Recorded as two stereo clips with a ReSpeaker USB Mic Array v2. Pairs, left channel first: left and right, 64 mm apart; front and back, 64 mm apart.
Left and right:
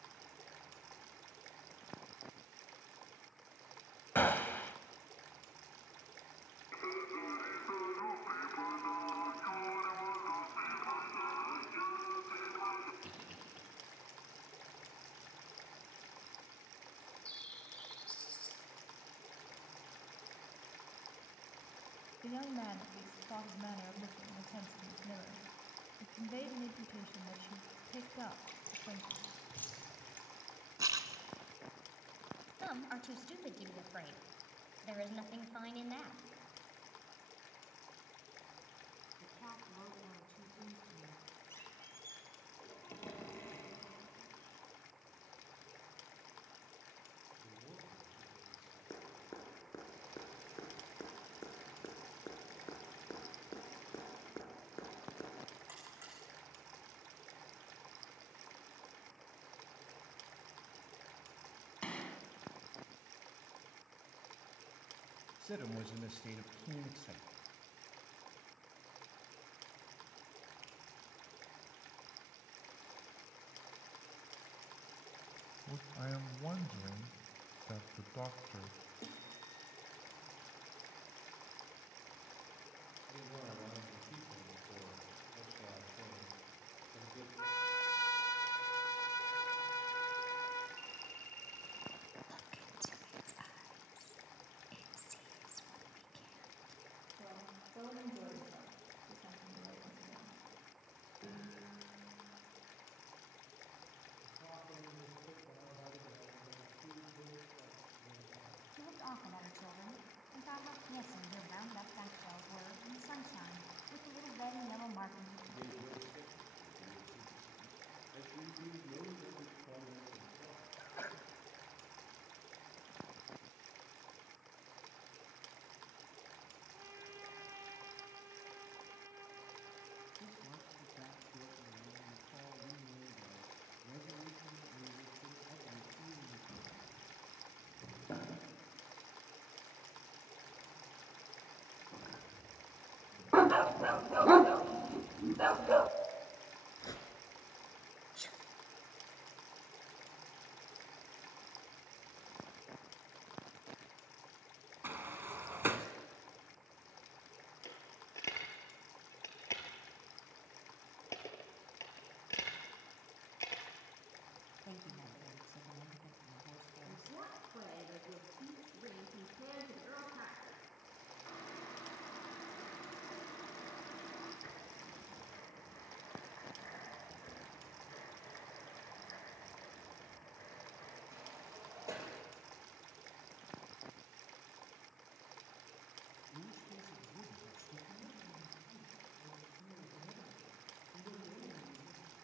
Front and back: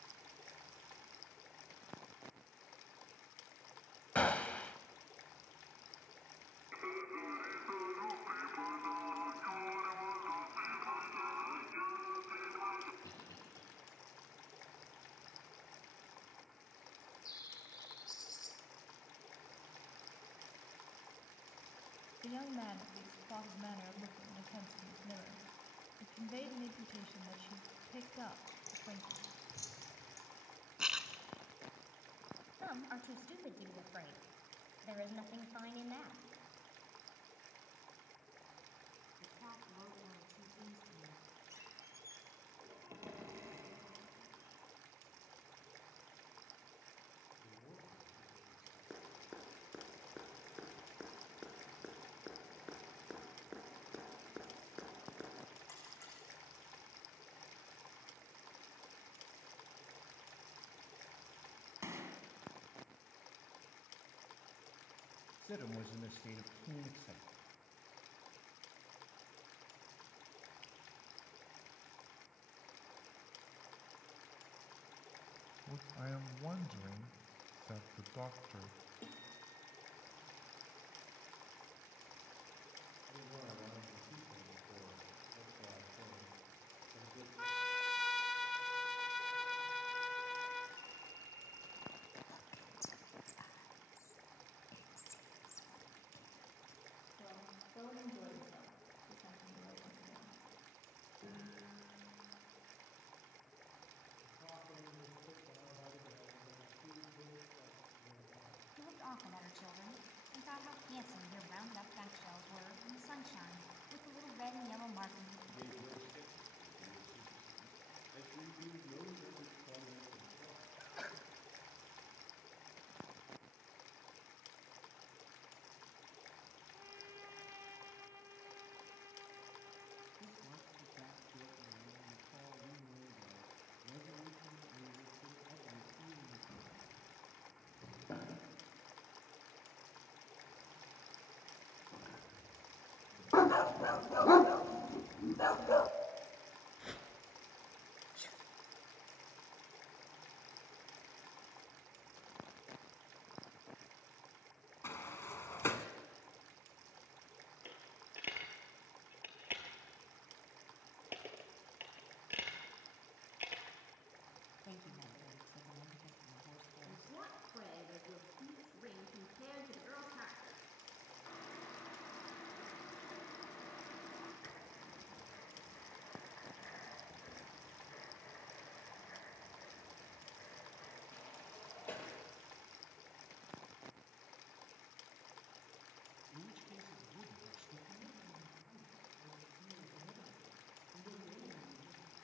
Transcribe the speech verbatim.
The young man at least thought his manner of looking and attempts in this mirror. It conveyed an imputation that she picked up acquaintance. Some are too stupid to be afraid. There is nothing fine in that. The cat wrote one or two things to me. Sidham was in a state of keen excitement. What I am wondering, said the doctor. You were one of the people before. What shall I say? Some good... Look into its eyes. It sees what we can't. Well, go and enjoy yourself. It's time for me to write once more. Softening his foot down by the bed, but a few big steps went on. He looked often at her children and thought how handsome their rounded up back shells were in the sunshine, with the little red and yellow markings. He gave no sketches that he had superseded, as she repeated no average comments of thought. Just once the fat, short man and the tall, lean-limbed wife resolutely labored forever healing the pain. Thank you, my lord, said the mendicant in a hoarse voice. What plague does your foolish ring compare to the Earl's character? In which case it wouldn't have stood. The name of my house was Sir Benedict, and your name is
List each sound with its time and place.
4.2 s a gunshot: 55° left, 1.1 m
6.7 s singing: 120° left, 1.9 m
13.0 s a cough: 25° right, 7 m
17.0 s a bird: 20° left, 0.9 m
22.2 s a woman speaking: 65° left, 1.1 m
28.5 s dripping: 30° left, 2 m
30.8 s a splash: 100° right, 1.1 m
32.6 s a woman speaking: 170° right, 1.7 m
39.2 s a woman speaking: 155° left, 2.5 m
41.5 s a squeak: 140° left, 3 m
47.4 s a man speaking: 15° right, 6 m
48.9 s dripping: 100° left, 3.5 m
55.7 s a buzzer: 35° right, 10 m
61.8 s a gunshot: 155° left, 1.6 m
65.4 s a man speaking: 25° right, 1.1 m
70.6 s a finger snap: 55° right, 1.6 m
75.7 s a man speaking: 115° left, 1.0 m
79.0 s a guitar: 60° left, 3.5 m
83.1 s a man speaking: straight behind, 6 m
87.4 s a trumpet: 85° left, 1.3 m
90.8 s a phone ringing: 25° left, 4.5 m
92.3 s whispering: 5° left, 1.8 m
97.2 s a woman speaking: 45° right, 6.5 m
101.2 s a piano: 170° left, 9.5 m
104.2 s a man speaking: 75° left, 7 m
108.8 s a woman speaking: 90° left, 1.8 m
115.5 s a man speaking: 60° right, 5 m
120.8 s a sneeze: 95° left, 1.4 m
126.7 s a trumpet: 135° right, 1.9 m
130.2 s a man speaking: 145° right, 1.9 m
136.5 s a drawer: 50° left, 7 m
143.3 s a dog barking: 25° right, 0.7 m
146.8 s a whoosh: 100° left, 2.5 m
148.2 s a sneeze: 20° left, 1.0 m
154.8 s a sliding door: 40° right, 1.2 m
157.7 s a dropped coin: 125° left, 2.5 m
164.7 s a woman speaking: 50° left, 1.6 m
166.8 s a woman speaking: 105° right, 3 m
171.2 s boiling: 50° left, 6.5 m
174.4 s writing: 55° left, 4 m
181.1 s a sliding door: 55° right, 8 m
186.3 s a man speaking: 110° left, 2.5 m
187.9 s a man speaking: 120° left, 6.5 m